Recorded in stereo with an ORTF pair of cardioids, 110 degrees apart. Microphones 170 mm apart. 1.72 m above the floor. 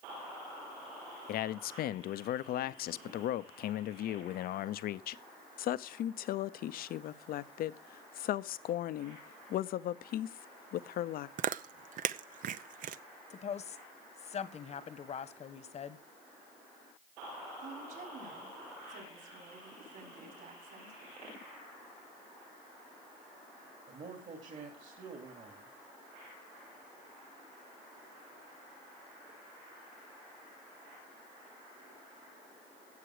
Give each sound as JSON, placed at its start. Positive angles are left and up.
{"t": 1.3, "sound": "a man speaking", "azimuth_deg": 65, "distance_m": 0.7}
{"t": 5.6, "sound": "a woman speaking", "azimuth_deg": 60, "distance_m": 0.7}
{"t": 11.4, "sound": "chewing", "azimuth_deg": -55, "distance_m": 0.7}
{"t": 13.3, "sound": "a woman speaking", "azimuth_deg": 45, "distance_m": 1.2}
{"t": 17.6, "sound": "a woman speaking", "azimuth_deg": -55, "distance_m": 7.0}
{"t": 23.9, "sound": "a man speaking", "azimuth_deg": -45, "distance_m": 3.0}